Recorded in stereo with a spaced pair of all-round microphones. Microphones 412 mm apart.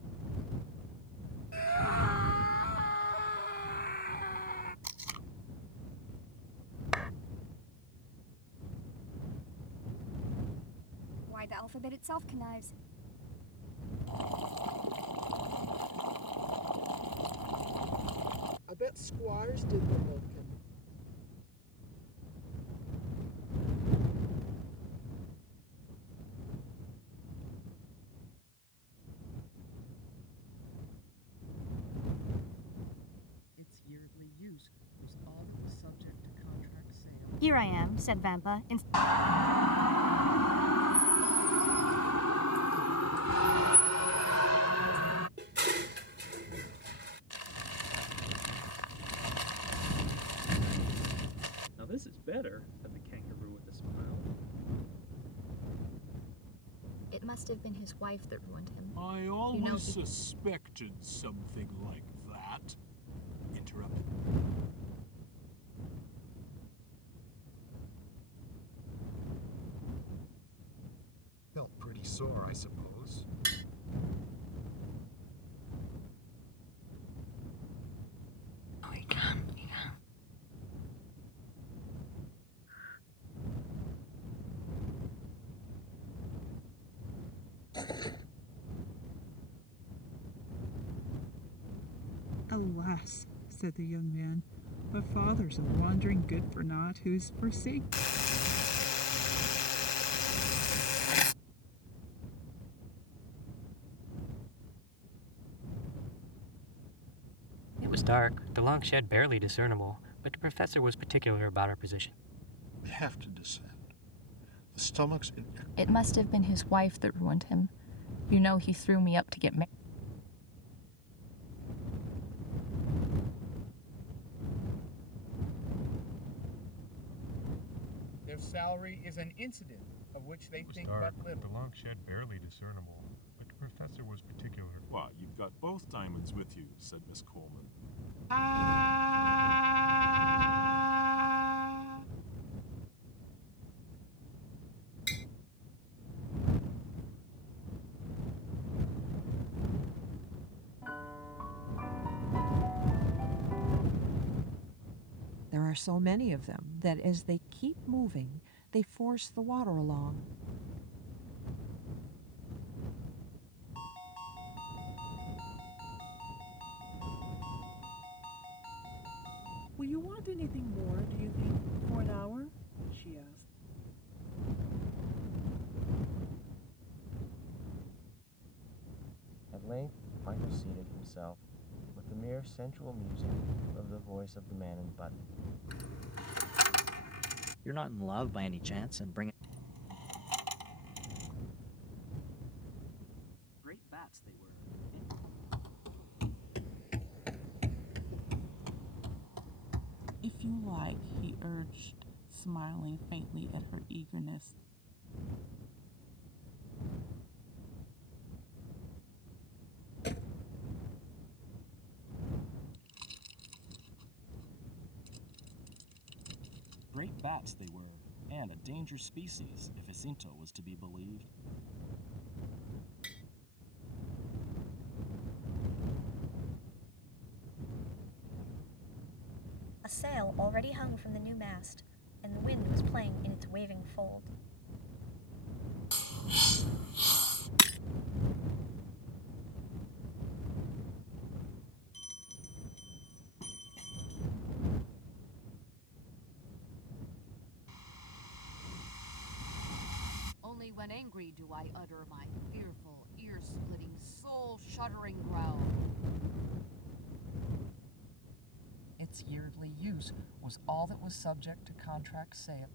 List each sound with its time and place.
1.5 s a scream: 45° left (ahead or behind); by 4.7 s 20° left (ahead or behind)
4.8 s tape being pulled: 60° right (ahead or behind)
6.9 s a clap: centre (ahead or behind)
11.3 s a woman speaking: 65° right (ahead or behind)
14.1 s boiling: 55° right (ahead or behind)
18.7 s a woman speaking: 20° right (ahead or behind)
33.6 s a woman speaking: 60° left (ahead or behind)
37.4 s a woman speaking: 50° left (ahead or behind)
38.9 s a siren: 65° left (ahead or behind); by 45.3 s 40° left (ahead or behind)
45.4 s dishes clattering: 25° right (ahead or behind)
47.3 s crumpling: 65° left (ahead or behind)
51.8 s a man speaking: 30° right (ahead or behind)
57.1 s a woman speaking: 35° left (ahead or behind)
59.0 s a man speaking: 55° right (ahead or behind)
71.5 s a man speaking: 45° left (ahead or behind)
73.5 s tapping: 60° right (ahead or behind)
78.8 s whispering: 45° left (ahead or behind)
82.7 s breathing: 75° left (ahead or behind)
87.7 s tearing paper: 10° left (ahead or behind)
92.5 s a woman speaking: 25° left (ahead or behind)
97.9 s a buzzer: 85° left
107.8 s a man speaking: 75° right (ahead or behind)
112.8 s a man speaking: 75° right (ahead or behind)
115.8 s a woman speaking: 80° left
128.3 s a man speaking: 20° left (ahead or behind)
130.6 s a man speaking: 65° left (ahead or behind)
134.9 s a man speaking: 55° left (ahead or behind)
138.3 s a trumpet: 70° right (ahead or behind)
145.1 s tapping: 25° left (ahead or behind)
150.8 s a piano: 5° right (ahead or behind)
155.5 s a woman speaking: 65° right (ahead or behind)
163.8 s a ringtone: 85° left
169.8 s a woman speaking: 5° left (ahead or behind)
179.5 s a man speaking: centre (ahead or behind)
185.7 s a dropped coin: 35° left (ahead or behind)
187.7 s a man speaking: centre (ahead or behind)
189.4 s a dropped coin: 60° right (ahead or behind)
193.6 s a man speaking: 60° left (ahead or behind)
195.1 s running footsteps: 55° left (ahead or behind); by 200.1 s 60° right (ahead or behind)
200.2 s a woman speaking: 10° right (ahead or behind)
210.0 s a door slam: 25° left (ahead or behind)
212.7 s a pop: 60° right (ahead or behind)
216.9 s a man speaking: 15° right (ahead or behind)
223.0 s tapping: 5° right (ahead or behind)
229.8 s a woman speaking: 75° left (ahead or behind)
235.9 s a bird: 55° left (ahead or behind)
237.6 s breaking glass: 30° left (ahead or behind)
241.9 s a bell: 15° left (ahead or behind)
247.7 s a whoosh: 45° left (ahead or behind)
250.4 s a woman speaking: 65° right (ahead or behind)
259.0 s a woman speaking: 70° right (ahead or behind)